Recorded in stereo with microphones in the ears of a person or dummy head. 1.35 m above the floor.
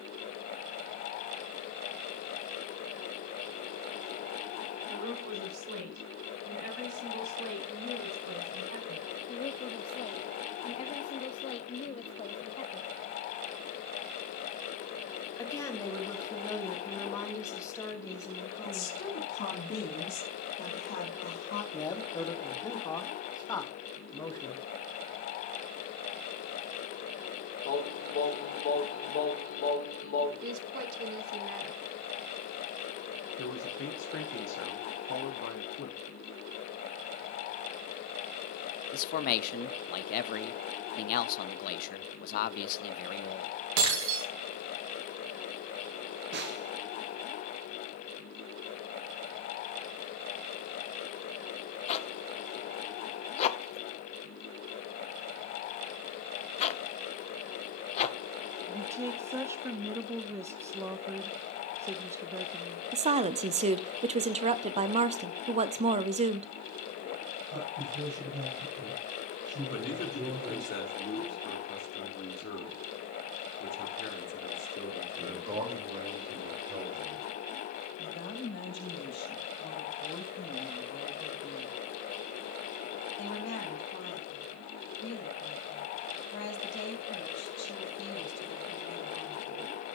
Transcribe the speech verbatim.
The roof was of slate, and every single slate knew its place and kept it. The roof was of slate, and every single slate knew its place and kept it. Again, they would look familiar and remind us of stargazing at home. Instead of palm beans that had a hot web, go to the hot, stop, motion. It is quite beneath you now. There was a faint scraping sound, followed by a flip. This formation, like everything else on the glacier, was obviously very old. Such formidable risks, Lawford, said Mister Beckenham. A silence ensued, which was interrupted by Marston, who once more resumed. Beneath the jewel princess loops her accustomed reserve, which her parents had instilled into her gone around to the television. Without imagination, or a boy thing in the world of being. They were married quietly, really quietly, for as the day approached, she refused to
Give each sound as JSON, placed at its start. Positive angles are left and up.
{"t": 4.9, "sound": "a woman speaking", "side_deg": -85, "distance_m": 8.0}
{"t": 9.3, "sound": "a woman speaking", "side_deg": 30, "distance_m": 0.7}
{"t": 15.4, "sound": "a woman speaking", "side_deg": 15, "distance_m": 1.8}
{"t": 18.6, "sound": "a woman speaking", "side_deg": 55, "distance_m": 2.5}
{"t": 21.7, "sound": "a man speaking", "side_deg": 25, "distance_m": 1.3}
{"t": 27.6, "sound": "singing", "side_deg": 50, "distance_m": 1.3}
{"t": 30.4, "sound": "a woman speaking", "side_deg": -55, "distance_m": 1.3}
{"t": 33.4, "sound": "a man speaking", "side_deg": 65, "distance_m": 1.2}
{"t": 38.9, "sound": "a man speaking", "side_deg": 50, "distance_m": 0.5}
{"t": 43.8, "sound": "breaking glass", "side_deg": -80, "distance_m": 4.0}
{"t": 46.3, "sound": "a snare drum", "side_deg": -50, "distance_m": 0.8}
{"t": 51.9, "sound": "a zipper", "side_deg": 35, "distance_m": 0.8}
{"t": 58.7, "sound": "a woman speaking", "side_deg": -10, "distance_m": 0.6}
{"t": 62.9, "sound": "a woman speaking", "side_deg": -30, "distance_m": 0.6}
{"t": 67.5, "sound": "a man speaking", "side_deg": -60, "distance_m": 6.0}
{"t": 69.7, "sound": "a man speaking", "side_deg": 60, "distance_m": 3.5}
{"t": 75.2, "sound": "a man speaking", "side_deg": -35, "distance_m": 3.0}
{"t": 78.0, "sound": "a woman speaking", "side_deg": 55, "distance_m": 4.5}
{"t": 83.2, "sound": "a woman speaking", "side_deg": 65, "distance_m": 5.5}